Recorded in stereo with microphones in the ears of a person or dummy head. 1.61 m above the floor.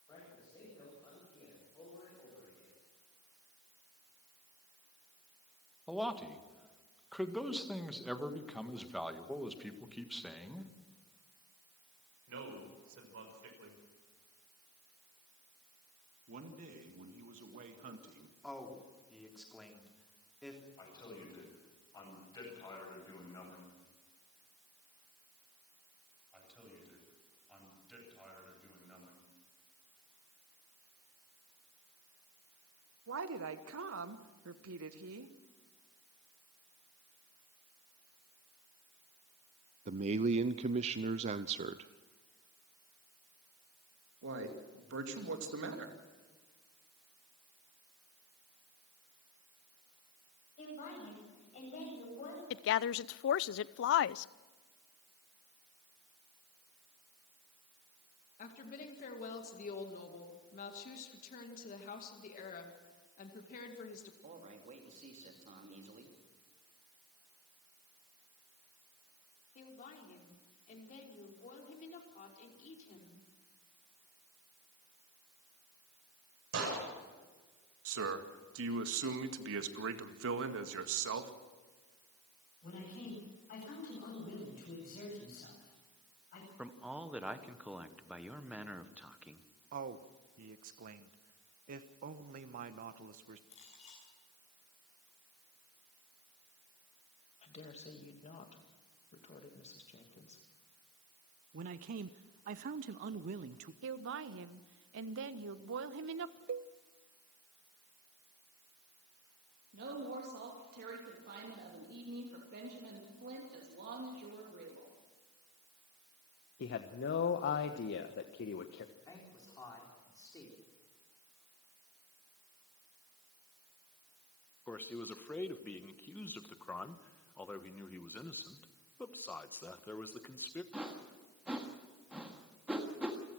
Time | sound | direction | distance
0.1 | a man speaking | 20° left (ahead or behind) | 9.5 m
5.9 | a man speaking | 5° right (ahead or behind) | 1.7 m
12.3 | a man speaking | 75° right (ahead or behind) | 5.5 m
16.3 | a man speaking | 50° right (ahead or behind) | 1.8 m
18.4 | a man speaking | centre (ahead or behind) | 3 m
20.8 | a man speaking | 20° left (ahead or behind) | 8.5 m
26.3 | a man speaking | 5° right (ahead or behind) | 9 m
33.1 | a woman speaking | 85° right | 1.5 m
39.9 | a man speaking | 35° right (ahead or behind) | 0.6 m
44.2 | a man speaking | 70° right (ahead or behind) | 2.5 m
50.6 | a woman speaking | 40° left (ahead or behind) | 10 m
52.5 | a woman speaking | 65° left (ahead or behind) | 0.6 m
58.4 | a woman speaking | 55° left (ahead or behind) | 2 m
64.2 | a man speaking | 45° right (ahead or behind) | 3 m
69.5 | a woman speaking | 55° left (ahead or behind) | 4.5 m
76.5 | a gunshot | 80° right | 8 m
77.8 | a man speaking | 80° right | 1.9 m
82.6 | a man speaking | 45° left (ahead or behind) | 9 m
86.6 | a man speaking | 10° right (ahead or behind) | 1.2 m
89.7 | a man speaking | 50° right (ahead or behind) | 1.1 m
93.5 | a clink | 35° left (ahead or behind) | 7 m
97.4 | a woman speaking | 35° left (ahead or behind) | 2.5 m
101.5 | a man speaking | 45° right (ahead or behind) | 0.6 m
103.8 | a woman speaking | 75° right (ahead or behind) | 1.1 m
106.5 | a cowbell | 65° right (ahead or behind) | 0.5 m
109.7 | a woman speaking | 55° right (ahead or behind) | 3 m
116.6 | a man speaking | 70° left (ahead or behind) | 1.1 m
119.0 | a man speaking | 15° left (ahead or behind) | 4.5 m
124.7 | a man speaking | 5° left (ahead or behind) | 1.2 m
130.7 | a whoosh | 10° right (ahead or behind) | 1.5 m